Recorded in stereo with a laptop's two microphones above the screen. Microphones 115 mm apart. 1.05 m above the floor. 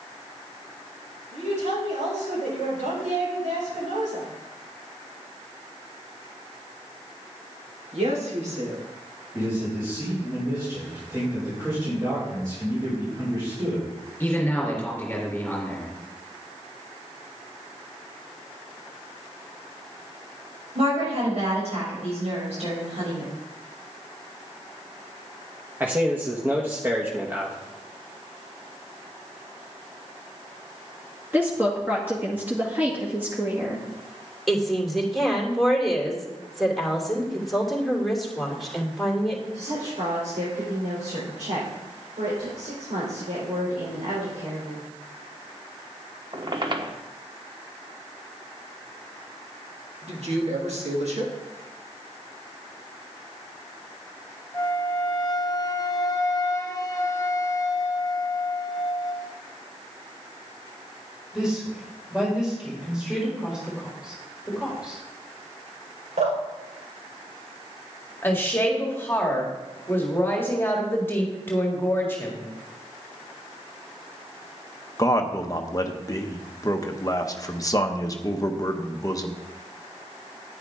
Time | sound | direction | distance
1.3 | a woman speaking | 85° right | 6.5 m
7.9 | a woman speaking | 75° right (ahead or behind) | 3.5 m
9.3 | a man speaking | 30° right (ahead or behind) | 5 m
14.2 | a man speaking | 15° left (ahead or behind) | 3.5 m
20.8 | a woman speaking | 65° right (ahead or behind) | 6 m
25.8 | a man speaking | 15° right (ahead or behind) | 1.2 m
31.3 | a woman speaking | 15° right (ahead or behind) | 2.0 m
34.5 | a woman speaking | centre (ahead or behind) | 3 m
39.5 | a woman speaking | 80° right | 3.5 m
46.3 | a squeak | 45° right (ahead or behind) | 1.0 m
50.0 | a man speaking | 60° right (ahead or behind) | 2 m
54.5 | a flute | 30° left (ahead or behind) | 0.8 m
61.3 | a woman speaking | 5° right (ahead or behind) | 5 m
66.2 | dripping | 65° right (ahead or behind) | 4 m
68.2 | a woman speaking | 20° left (ahead or behind) | 1.8 m
75.0 | a man speaking | 30° left (ahead or behind) | 0.7 m